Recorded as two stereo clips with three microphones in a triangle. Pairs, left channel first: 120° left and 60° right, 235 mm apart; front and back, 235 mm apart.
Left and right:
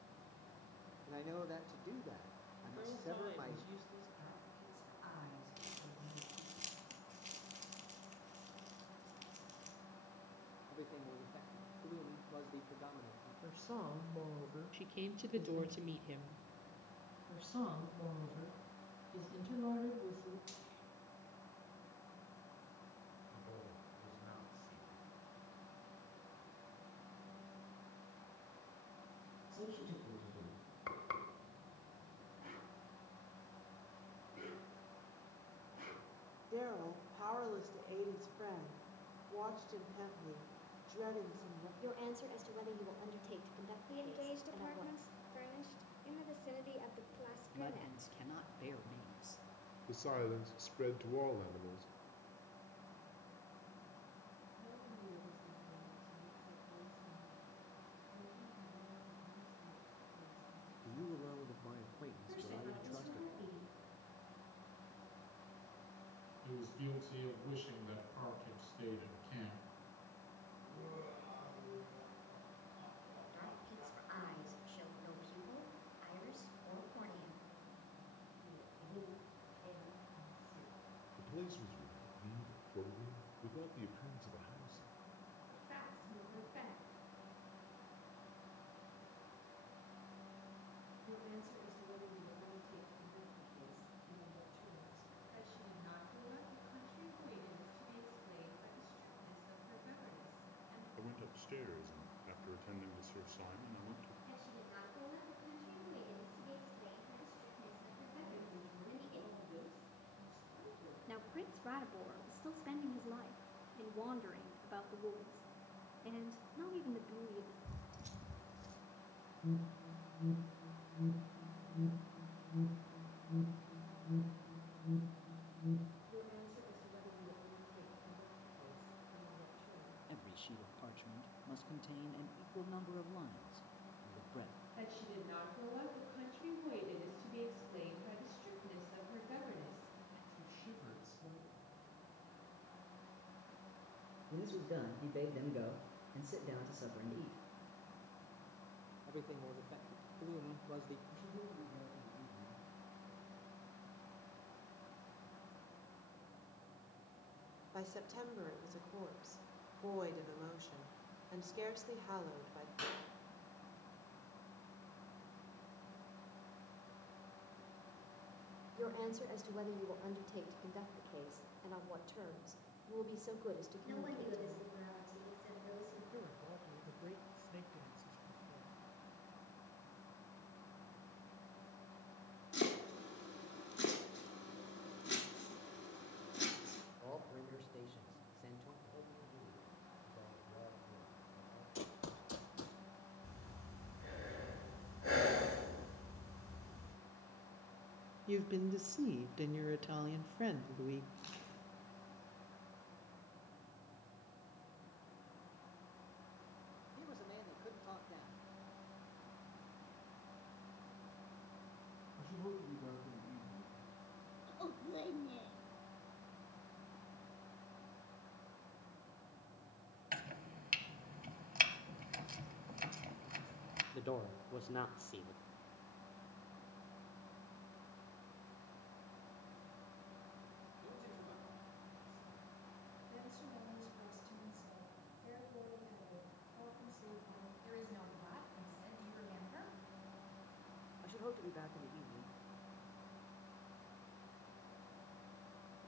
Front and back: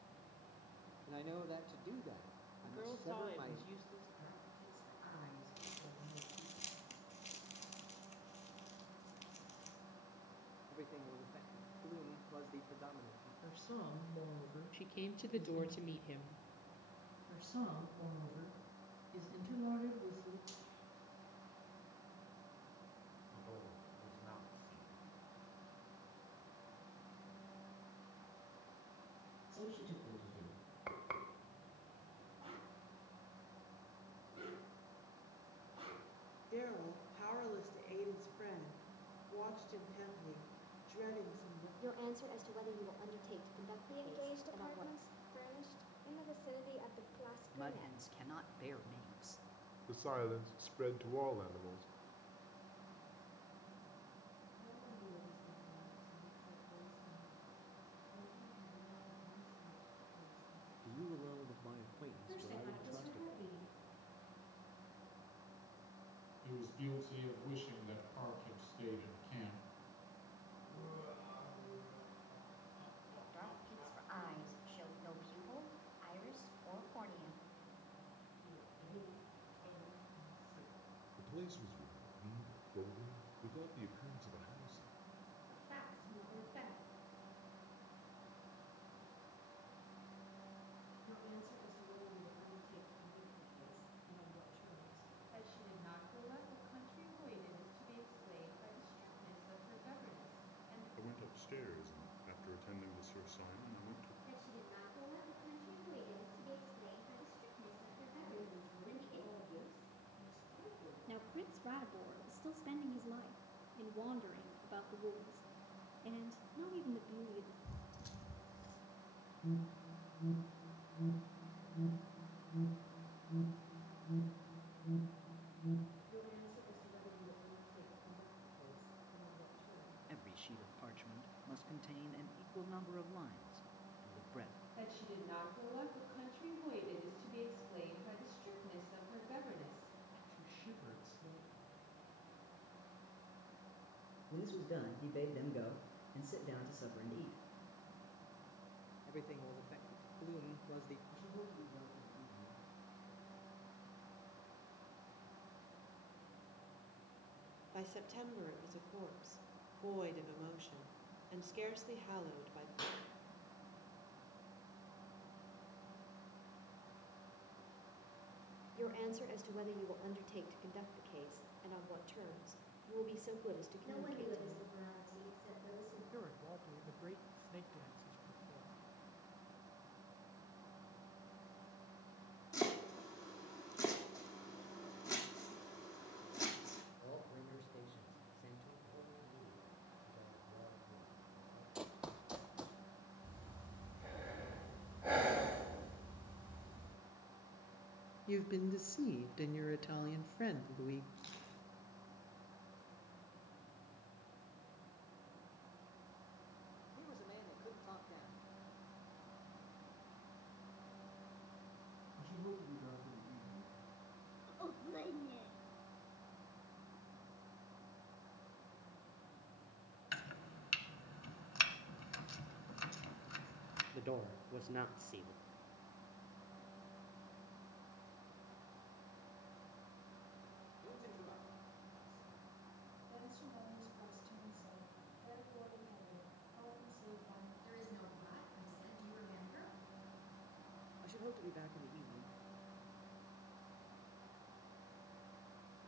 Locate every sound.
1.1 s a man speaking: 125° right, 0.8 m
2.6 s a woman speaking: 85° right, 1.8 m
4.2 s a woman speaking: 40° right, 3.5 m
5.6 s crumpling: 35° right, 1.6 m
10.7 s a man speaking: 120° left, 1.0 m
13.4 s a woman speaking: 20° left, 1.2 m
14.7 s a woman speaking: 25° right, 0.8 m
17.3 s a woman speaking: 125° right, 3.5 m
20.5 s frying: 105° right, 4.5 m
23.3 s a man speaking: 80° left, 3.5 m
29.5 s a man speaking: 85° right, 3.5 m
30.9 s frying: 95° left, 1.9 m
32.4 s a whoosh: 115° right, 1.9 m
36.5 s a woman speaking: 5° left, 1.7 m
41.8 s a woman speaking: 115° right, 1.6 m
43.9 s a woman speaking: 70° left, 1.3 m
47.5 s a woman speaking: 90° left, 1.1 m
49.9 s a man speaking: 100° left, 1.0 m
54.6 s a woman speaking: 10° left, 9.5 m
60.8 s a man speaking: 165° left, 0.7 m
62.3 s a woman speaking: 80° right, 6 m
66.4 s a man speaking: 65° right, 5 m
70.6 s laughter: 15° right, 7.5 m
73.3 s a woman speaking: 85° left, 3 m
78.4 s a man speaking: 5° left, 5 m
81.2 s a man speaking: 160° left, 1.0 m
85.5 s a woman speaking: 115° right, 3 m
91.0 s a woman speaking: 10° right, 7.5 m
95.3 s a woman speaking: 95° right, 3.5 m
101.0 s a man speaking: 20° right, 1.2 m
104.2 s a woman speaking: 75° right, 6.5 m
108.2 s a woman speaking: 80° right, 5 m
111.1 s a woman speaking: 140° right, 0.9 m
117.7 s footsteps: 25° right, 0.9 m; by 118.8 s 35° left, 1.1 m
119.4 s an alarm: 40° left, 6.5 m
126.1 s a woman speaking: 25° right, 1.9 m
130.1 s a man speaking: 100° left, 0.7 m
134.8 s a woman speaking: 115° right, 4 m
140.3 s a woman speaking: 135° right, 2.5 m
144.3 s a man speaking: 25° right, 1.4 m
149.1 s a man speaking: 5° right, 0.9 m
151.1 s a man speaking: 5° right, 9 m
157.7 s a woman speaking: 130° right, 1.3 m
162.8 s a clap: 75° right, 3.5 m
168.8 s a woman speaking: 130° right, 1.6 m
173.8 s a woman speaking: 95° right, 5.5 m
176.1 s a man speaking: 100° right, 1.1 m
182.5 s chopping: 75° left, 3 m
187.0 s a man speaking: 30° left, 1.8 m
188.8 s a man speaking: 165° left, 2.5 m
191.8 s running footsteps: 95° left, 0.9 m
193.2 s breathing: 95° left, 2.5 m
198.3 s a woman speaking: 20° right, 0.8 m
201.1 s crushing: 40° right, 4.5 m
207.0 s a man speaking: 60° left, 1.3 m
212.2 s a man speaking: 155° right, 3 m
214.5 s a woman speaking: 75° left, 0.9 m
220.1 s chopping: straight ahead, 0.8 m
223.9 s a man speaking: 165° left, 0.8 m
230.8 s a man speaking: 75° right, 7.5 m
233.1 s a woman speaking: 110° right, 4 m
237.6 s a woman speaking: 25° left, 3 m
241.0 s a man speaking: 165° right, 0.9 m